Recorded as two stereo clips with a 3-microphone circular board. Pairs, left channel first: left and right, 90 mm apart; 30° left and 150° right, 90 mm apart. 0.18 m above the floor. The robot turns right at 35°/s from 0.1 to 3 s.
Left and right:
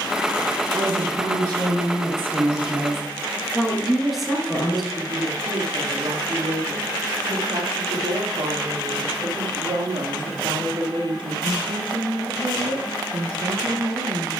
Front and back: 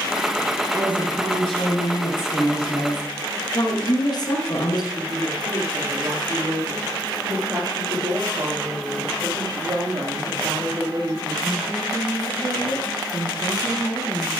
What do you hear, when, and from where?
0.7 s a woman speaking: 80° right, 3.5 m; by 4.9 s straight ahead, 3.5 m
5.0 s a woman speaking: 110° right, 4 m
11.4 s a woman speaking: 55° right, 3.5 m